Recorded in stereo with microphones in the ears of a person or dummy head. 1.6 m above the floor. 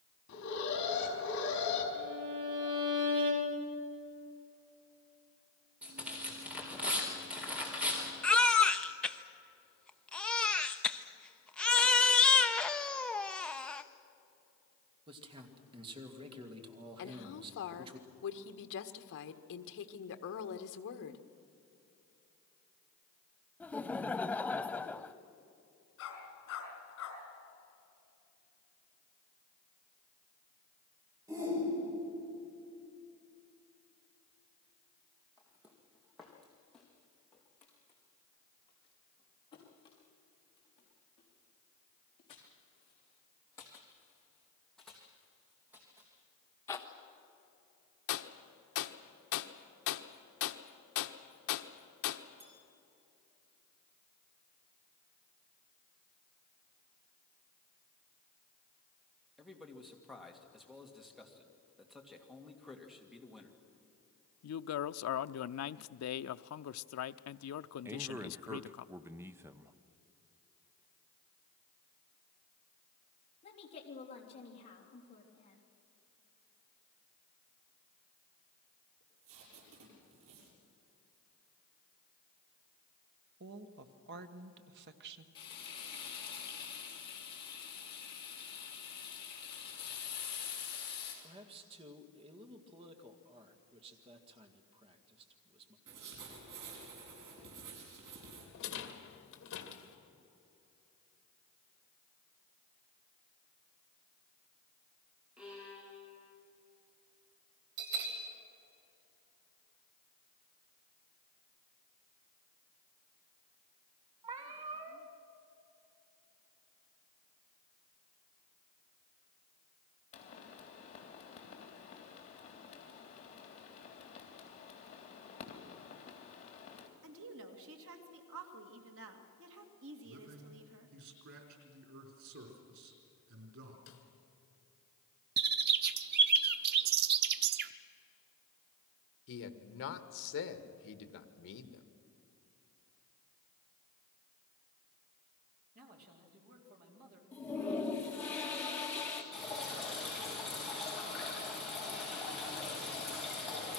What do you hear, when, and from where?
0.3 s an alarm: 65° left (ahead or behind), 5 m
1.9 s a violin: 60° right (ahead or behind), 3.5 m
5.8 s tearing paper: 10° right (ahead or behind), 4 m
8.2 s a baby crying: 5° left (ahead or behind), 0.8 m
15.1 s a man speaking: 30° right (ahead or behind), 2.5 m
17.0 s a woman speaking: 70° left (ahead or behind), 1.5 m
23.6 s laughter: 5° left (ahead or behind), 0.7 m
26.0 s a dog barking: 65° left (ahead or behind), 5.5 m
31.3 s a shout: 20° right (ahead or behind), 6.5 m
35.4 s footsteps: 15° right (ahead or behind), 3.5 m; by 42.2 s 30° left (ahead or behind), 9 m
42.3 s footsteps: 25° left (ahead or behind), 4 m; by 46.1 s 20° right (ahead or behind), 3.5 m
46.7 s a zipper: 15° left (ahead or behind), 1.6 m
48.1 s a gunshot: 70° left (ahead or behind), 1.1 m
52.4 s a bell: 20° right (ahead or behind), 3.5 m
59.4 s a man speaking: 5° right (ahead or behind), 2.5 m
64.4 s a woman speaking: 85° left, 0.5 m
67.8 s a man speaking: 15° right (ahead or behind), 0.9 m
73.4 s a woman speaking: 30° left (ahead or behind), 3 m
79.0 s tape being pulled: 80° right, 8 m
83.4 s a woman speaking: 60° right (ahead or behind), 1.4 m
85.3 s frying: 25° left (ahead or behind), 6 m
91.2 s a man speaking: 35° right (ahead or behind), 1.9 m
95.9 s writing: 65° right (ahead or behind), 7 m
98.5 s a rattle: 65° left (ahead or behind), 2.5 m
105.4 s a violin: 10° right (ahead or behind), 6.5 m
107.8 s a bell: 60° right (ahead or behind), 4 m
114.2 s a cat meowing: 30° right (ahead or behind), 1.3 m
120.1 s a pop: 35° left (ahead or behind), 3.5 m
127.0 s a woman speaking: 75° right (ahead or behind), 2.5 m
130.0 s a man speaking: 65° right (ahead or behind), 4 m
133.9 s a snare drum: 70° left (ahead or behind), 3.5 m
135.4 s a bird: 50° right (ahead or behind), 0.7 m
139.3 s a man speaking: 65° left (ahead or behind), 1.6 m
145.8 s a man speaking: 50° right (ahead or behind), 3 m
147.3 s a toilet flushing: 10° left (ahead or behind), 3 m
149.3 s dripping: centre (ahead or behind), 10 m